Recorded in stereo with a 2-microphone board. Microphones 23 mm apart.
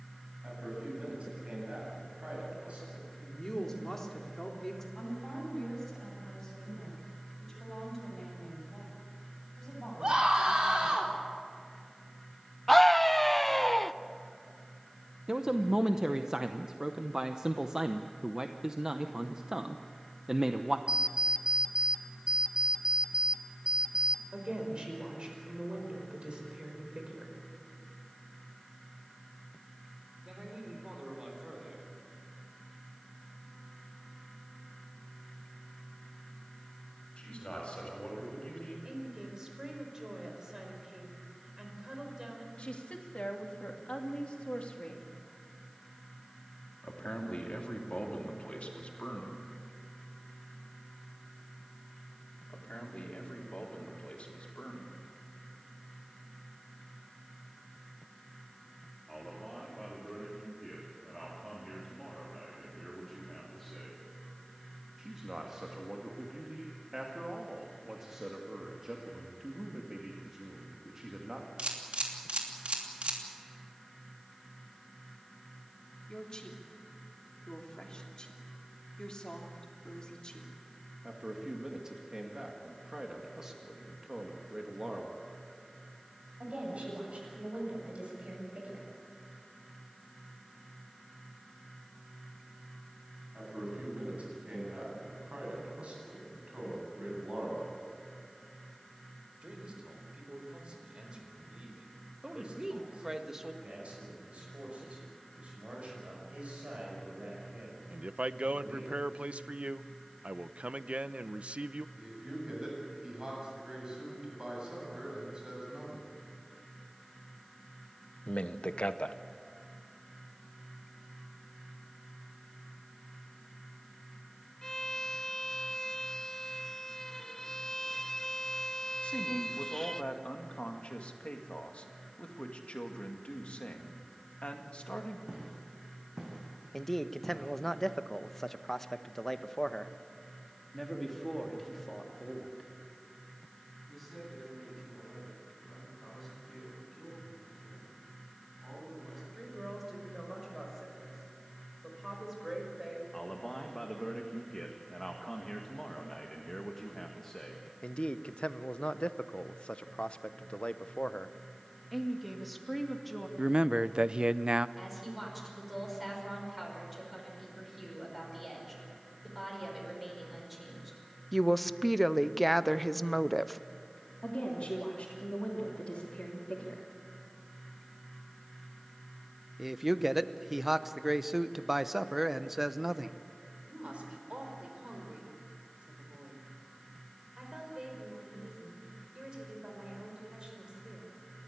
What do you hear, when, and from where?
0.4 s a man speaking: 85° right, 9 m
3.2 s a woman speaking: 25° left (ahead or behind), 3.5 m
5.0 s a woman speaking: 20° left (ahead or behind), 7.5 m
10.0 s a scream: 45° right (ahead or behind), 4.5 m
12.7 s a scream: 10° left (ahead or behind), 0.5 m
15.3 s a man speaking: 35° right (ahead or behind), 0.8 m
20.9 s an alarm clock: 50° right (ahead or behind), 1.0 m
24.3 s a woman speaking: 50° right (ahead or behind), 5 m
30.2 s a man speaking: 40° right (ahead or behind), 5 m
37.2 s a man speaking: 60° left (ahead or behind), 7.5 m
38.9 s a woman speaking: 30° right (ahead or behind), 4.5 m
42.6 s a woman speaking: 75° left (ahead or behind), 2.5 m
46.8 s a man speaking: 85° left, 3 m
52.5 s a man speaking: 85° left, 4 m
59.1 s a man speaking: 5° left (ahead or behind), 3.5 m
65.0 s a man speaking: 25° right (ahead or behind), 2 m
71.6 s a camera shutter: 65° right (ahead or behind), 3 m
76.1 s a woman speaking: 40° left (ahead or behind), 3 m
81.0 s a man speaking: 25° right (ahead or behind), 2.5 m
86.4 s a woman speaking: 75° right (ahead or behind), 8 m
93.3 s a man speaking: 75° right (ahead or behind), 8.5 m
99.4 s a man speaking: 55° right (ahead or behind), 4.5 m
102.2 s a woman speaking: 25° right (ahead or behind), 1.7 m
103.6 s a man speaking: 80° right, 6 m
107.9 s a man speaking: 75° right (ahead or behind), 0.6 m
112.0 s a man speaking: 40° right (ahead or behind), 8 m
118.3 s a man speaking: 70° left (ahead or behind), 1.0 m
124.6 s a violin: 20° left (ahead or behind), 0.5 m
129.0 s a man speaking: 75° left (ahead or behind), 2 m
135.3 s footsteps: 35° right (ahead or behind), 6 m; by 137.5 s 45° right (ahead or behind), 5.5 m
136.7 s a man speaking: 15° left (ahead or behind), 0.9 m
140.7 s a man speaking: 10° left (ahead or behind), 3 m
143.8 s a man speaking: centre (ahead or behind), 9.5 m
149.3 s a woman speaking: 10° right (ahead or behind), 5.5 m
153.1 s a man speaking: 25° left (ahead or behind), 1.6 m
157.8 s a man speaking: 60° left (ahead or behind), 0.8 m
161.9 s a woman speaking: centre (ahead or behind), 2.5 m
163.4 s a man speaking: 50° right (ahead or behind), 0.6 m
164.8 s a woman speaking: 5° right (ahead or behind), 5.5 m
171.3 s a woman speaking: centre (ahead or behind), 0.6 m
174.2 s a woman speaking: 85° left, 3 m
179.6 s a man speaking: 10° right (ahead or behind), 0.8 m
183.7 s a woman speaking: 75° right (ahead or behind), 4.5 m
187.4 s a woman speaking: 45° right (ahead or behind), 5.5 m